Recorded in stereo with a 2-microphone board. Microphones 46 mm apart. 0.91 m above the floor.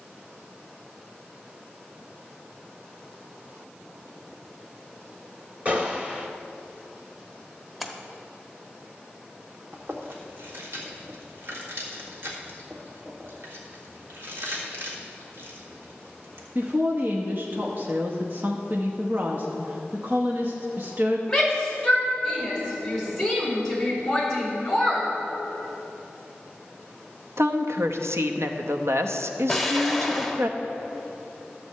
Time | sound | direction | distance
5.7 | a gunshot | 35° right (ahead or behind) | 1.5 m
7.8 | a splash | centre (ahead or behind) | 0.8 m
9.7 | chewing | 60° right (ahead or behind) | 1.8 m
16.6 | a woman speaking | 45° right (ahead or behind) | 0.9 m
21.3 | a shout | 10° left (ahead or behind) | 2.5 m
27.4 | a woman speaking | 75° right (ahead or behind) | 0.7 m
29.5 | an explosion | centre (ahead or behind) | 0.8 m